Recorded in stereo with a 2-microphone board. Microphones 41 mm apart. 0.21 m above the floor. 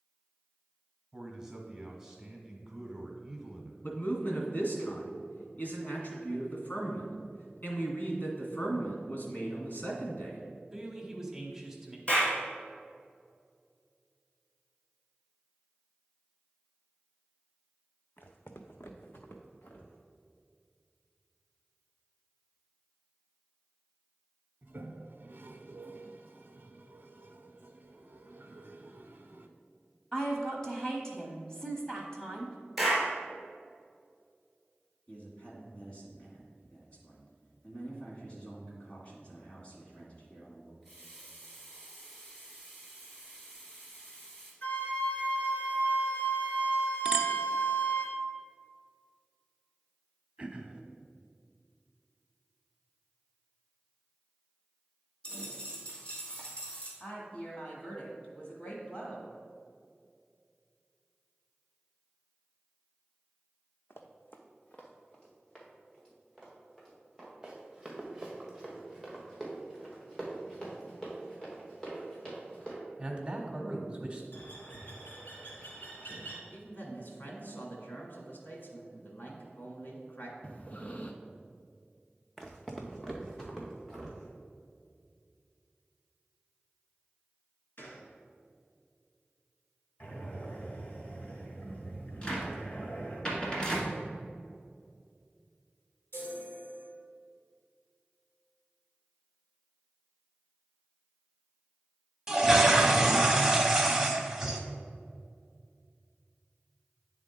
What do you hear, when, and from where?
1.1 s a man speaking: 20° right (ahead or behind), 1.4 m
3.8 s a man speaking: 50° left (ahead or behind), 1.9 m
10.7 s a man speaking: 15° right (ahead or behind), 1.0 m
12.1 s a clap: 35° left (ahead or behind), 2 m
18.2 s footsteps: 50° left (ahead or behind), 0.9 m; by 20.0 s 40° left (ahead or behind), 1.8 m
24.6 s a toilet flushing: 55° right (ahead or behind), 0.5 m
30.1 s a woman speaking: 15° left (ahead or behind), 1.2 m
32.8 s a clap: centre (ahead or behind), 2 m
35.1 s a man speaking: 30° left (ahead or behind), 2 m
40.8 s a running tap: 10° left (ahead or behind), 2.5 m
44.6 s a flute: 45° left (ahead or behind), 2 m
47.0 s a clink: 25° right (ahead or behind), 0.6 m
50.4 s throat clearing: 25° right (ahead or behind), 0.7 m
55.2 s a dropped coin: 25° left (ahead or behind), 2 m
57.0 s a woman speaking: 35° left (ahead or behind), 1.4 m
63.9 s running footsteps: 80° left, 0.8 m; by 67.3 s 5° left (ahead or behind), 4.5 m
67.4 s running footsteps: 10° right (ahead or behind), 1.7 m; by 72.8 s 15° left (ahead or behind), 4.5 m
73.0 s a man speaking: 30° right (ahead or behind), 1.1 m
74.3 s a bird: 55° left (ahead or behind), 1.6 m
76.5 s a man speaking: 55° left (ahead or behind), 1.6 m
80.4 s breathing: 35° left (ahead or behind), 0.6 m
82.4 s footsteps: 5° left (ahead or behind), 0.8 m; by 84.3 s 10° left (ahead or behind), 3 m
87.8 s a gunshot: 60° left (ahead or behind), 1.5 m
90.0 s breathing: 35° left (ahead or behind), 1.6 m
92.2 s a cupboard door: 20° left (ahead or behind), 1.4 m
96.1 s a chime: 65° left (ahead or behind), 2.5 m
102.3 s a toilet flushing: 15° right (ahead or behind), 0.8 m